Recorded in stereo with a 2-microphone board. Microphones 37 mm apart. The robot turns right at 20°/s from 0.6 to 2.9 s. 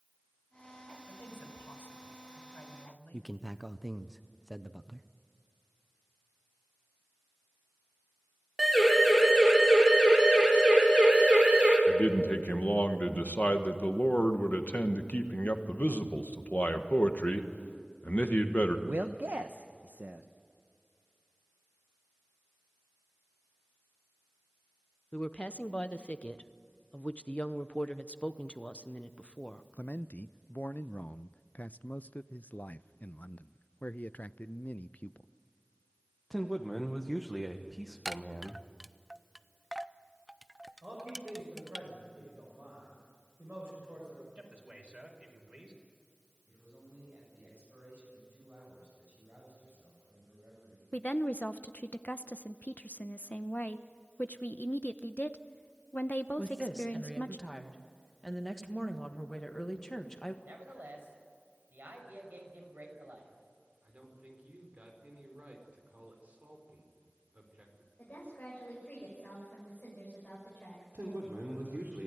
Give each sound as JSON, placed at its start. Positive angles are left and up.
{"t": 1.1, "sound": "a woman speaking", "azimuth_deg": 80, "distance_m": 4.5}
{"t": 3.1, "sound": "a man speaking", "side_deg": 15, "distance_m": 0.7}
{"t": 8.6, "sound": "a siren", "side_deg": 0, "distance_m": 5.0}
{"t": 11.9, "sound": "a man speaking", "side_deg": 50, "distance_m": 1.6}
{"t": 18.9, "sound": "a man speaking", "side_deg": -65, "distance_m": 0.8}
{"t": 25.1, "sound": "a woman speaking", "side_deg": 35, "distance_m": 0.9}
{"t": 29.7, "sound": "a man speaking", "side_deg": 55, "distance_m": 0.5}
{"t": 36.3, "sound": "a man speaking", "side_deg": 0, "distance_m": 1.3}
{"t": 38.0, "sound": "a chime", "side_deg": -5, "distance_m": 0.6}
{"t": 40.8, "sound": "a man speaking", "side_deg": -80, "distance_m": 6.5}
{"t": 44.4, "sound": "a man speaking", "side_deg": -40, "distance_m": 4.5}
{"t": 46.5, "sound": "a man speaking", "side_deg": -85, "distance_m": 9.5}
{"t": 50.9, "sound": "a woman speaking", "side_deg": 50, "distance_m": 0.7}
{"t": 56.4, "sound": "a woman speaking", "side_deg": 15, "distance_m": 1.6}
{"t": 60.4, "sound": "a man speaking", "side_deg": -85, "distance_m": 5.5}
{"t": 63.8, "sound": "a man speaking", "side_deg": -45, "distance_m": 5.0}
{"t": 68.0, "sound": "a woman speaking", "side_deg": 55, "distance_m": 6.5}
{"t": 70.9, "sound": "a man speaking", "side_deg": -90, "distance_m": 3.5}